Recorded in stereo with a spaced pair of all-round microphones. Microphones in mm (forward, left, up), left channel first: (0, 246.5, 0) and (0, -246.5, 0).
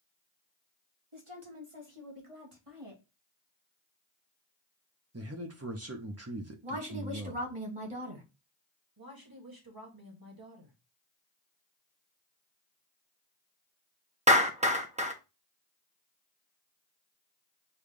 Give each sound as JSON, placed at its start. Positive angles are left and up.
{"t": 1.1, "sound": "a woman speaking", "side_deg": -65, "distance_m": 1.5}
{"t": 5.1, "sound": "a man speaking", "side_deg": -30, "distance_m": 0.7}
{"t": 6.6, "sound": "a woman speaking", "side_deg": -70, "distance_m": 1.7}
{"t": 9.0, "sound": "a woman speaking", "side_deg": -40, "distance_m": 1.6}
{"t": 14.3, "sound": "a clap", "side_deg": -15, "distance_m": 0.6}